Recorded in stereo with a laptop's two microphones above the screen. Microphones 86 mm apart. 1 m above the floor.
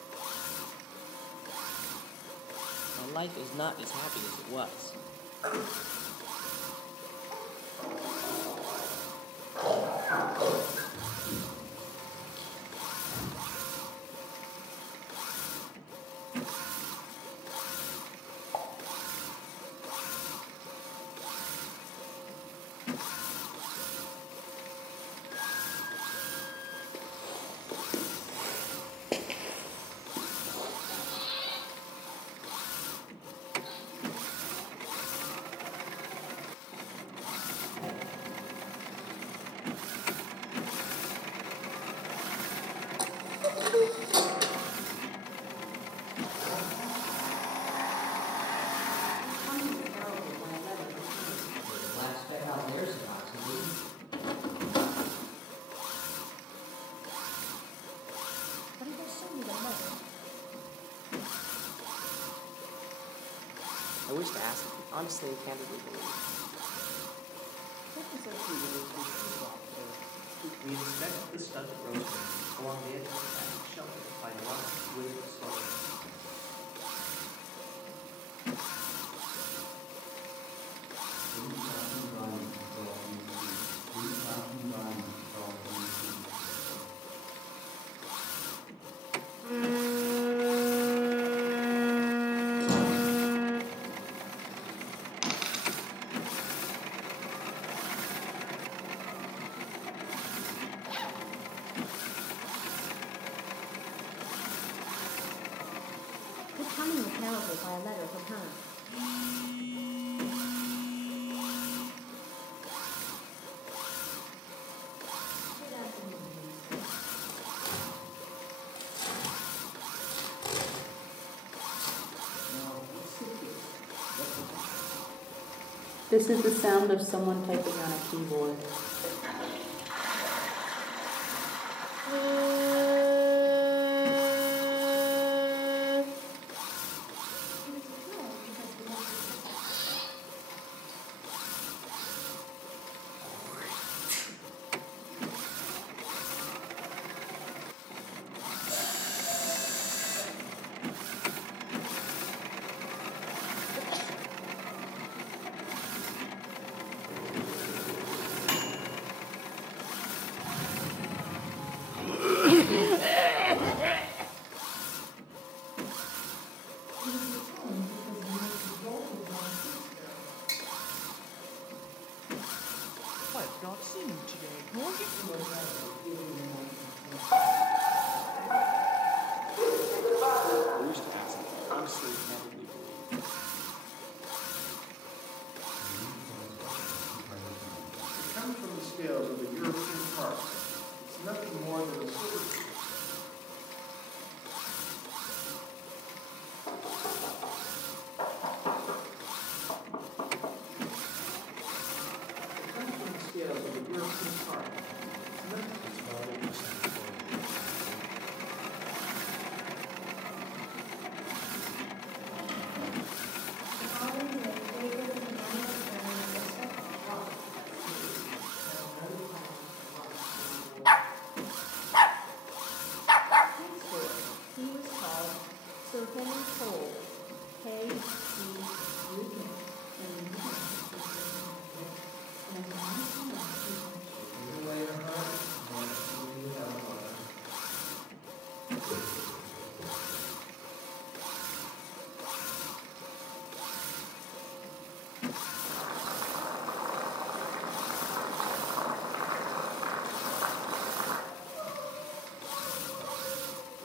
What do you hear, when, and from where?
3.0 s a man speaking: 70° left (ahead or behind), 0.6 m
5.4 s a baby crying: 55° right (ahead or behind), 1.7 m
7.8 s knocking: 5° left (ahead or behind), 4.5 m
9.6 s snoring: 55° right (ahead or behind), 3 m
10.9 s running footsteps: 75° left (ahead or behind), 5 m; by 12.9 s 65° left (ahead or behind), 6 m
13.1 s a thud: 35° right (ahead or behind), 1.1 m
18.5 s dishes clattering: 65° left (ahead or behind), 0.8 m
25.2 s a flute: 80° left, 9 m
26.9 s footsteps: 60° left (ahead or behind), 1.8 m; by 30.8 s 50° right (ahead or behind), 1.7 m
30.9 s a squeak: 5° left (ahead or behind), 6 m
37.7 s a whoosh: centre (ahead or behind), 3.5 m
43.0 s a chime: 50° right (ahead or behind), 0.7 m
46.2 s a blender: 45° left (ahead or behind), 9.5 m
49.2 s a woman speaking: centre (ahead or behind), 2.5 m
51.7 s a man speaking: 85° left, 9 m
54.1 s a rattle: 55° left (ahead or behind), 1.1 m
58.8 s a man speaking: 70° right (ahead or behind), 1.4 m
64.1 s a man speaking: 40° right (ahead or behind), 0.6 m
67.9 s a man speaking: 50° right (ahead or behind), 1.5 m
70.6 s a man speaking: 30° right (ahead or behind), 1.8 m
76.0 s a hiss: 35° left (ahead or behind), 8 m
81.3 s a man speaking: 75° left (ahead or behind), 7.5 m
83.9 s a man speaking: 40° right (ahead or behind), 4.5 m
89.4 s a violin: 20° right (ahead or behind), 1.0 m
92.6 s a door slam: 55° left (ahead or behind), 6.5 m
95.2 s a dropped coin: 10° right (ahead or behind), 2 m
100.8 s a zipper: 10° left (ahead or behind), 1.1 m
106.6 s a woman speaking: 30° left (ahead or behind), 1.2 m
108.8 s a phone buzzing: 55° left (ahead or behind), 1.9 m
115.5 s a woman speaking: 55° left (ahead or behind), 3 m
117.3 s tearing paper: 55° left (ahead or behind), 1.8 m
122.5 s a man speaking: 60° left (ahead or behind), 2 m
124.4 s typing on a keyboard: 15° right (ahead or behind), 0.9 m
129.0 s a toilet flushing: 10° right (ahead or behind), 1.1 m
132.1 s a violin: 50° right (ahead or behind), 0.5 m
137.6 s a woman speaking: 5° left (ahead or behind), 1.8 m
139.4 s a squeak: 40° left (ahead or behind), 4 m
143.2 s throat clearing: 20° right (ahead or behind), 3.5 m
148.7 s a drill: 70° left (ahead or behind), 8.5 m
153.8 s a sneeze: 45° left (ahead or behind), 1.3 m
157.1 s a microwave: 25° right (ahead or behind), 1.7 m
160.4 s a cough: 15° right (ahead or behind), 0.5 m
163.4 s a zipper: 45° left (ahead or behind), 2.5 m
167.0 s a woman speaking: 50° left (ahead or behind), 9.5 m
170.5 s tapping: 40° right (ahead or behind), 2.5 m
173.3 s a woman speaking: 15° left (ahead or behind), 0.6 m
175.2 s a man speaking: 70° left (ahead or behind), 8.5 m
177.3 s a fire alarm: 50° left (ahead or behind), 3 m
180.8 s a man speaking: 80° right, 1.7 m
185.8 s a man speaking: 30° right (ahead or behind), 5 m
188.2 s a man speaking: centre (ahead or behind), 2.5 m
192.5 s a finger snap: 65° left (ahead or behind), 3.5 m
196.7 s knocking: 85° left, 0.7 m
202.6 s a man speaking: 80° right, 2 m
205.8 s a man speaking: 5° left (ahead or behind), 4 m
212.2 s a drawer: 80° right, 2 m
213.8 s a woman speaking: 25° right (ahead or behind), 4 m
216.9 s a woman speaking: 65° left (ahead or behind), 8.5 m
220.8 s a dog barking: 50° left (ahead or behind), 0.6 m
223.6 s a woman speaking: 50° left (ahead or behind), 1.3 m
229.0 s a woman speaking: 60° right (ahead or behind), 1.9 m
234.0 s a man speaking: 55° left (ahead or behind), 5.5 m
238.9 s laughter: 55° right (ahead or behind), 3.5 m
245.6 s boiling: 50° right (ahead or behind), 2.0 m
251.3 s crying: 40° left (ahead or behind), 8 m